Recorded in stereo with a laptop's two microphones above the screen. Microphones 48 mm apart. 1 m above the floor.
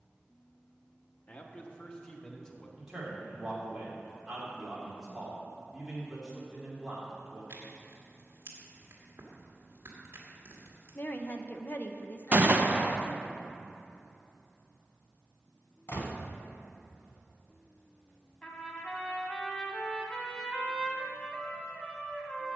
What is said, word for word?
After the first few minutes of what you turn and walk away out of the audience hall, leaving Butch Lipton and Blonde over. Mary had to get ready for this.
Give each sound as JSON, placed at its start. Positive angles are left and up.
{"t": 1.3, "sound": "a man speaking", "side_deg": 35, "distance_m": 1.6}
{"t": 2.8, "sound": "a man speaking", "side_deg": -10, "distance_m": 2.5}
{"t": 7.5, "sound": "tearing paper", "side_deg": -55, "distance_m": 1.7}
{"t": 10.9, "sound": "a woman speaking", "side_deg": 40, "distance_m": 0.8}
{"t": 12.3, "sound": "a gunshot", "side_deg": -35, "distance_m": 0.7}
{"t": 15.9, "sound": "a gunshot", "side_deg": 55, "distance_m": 1.4}
{"t": 18.4, "sound": "a trumpet", "side_deg": 20, "distance_m": 1.1}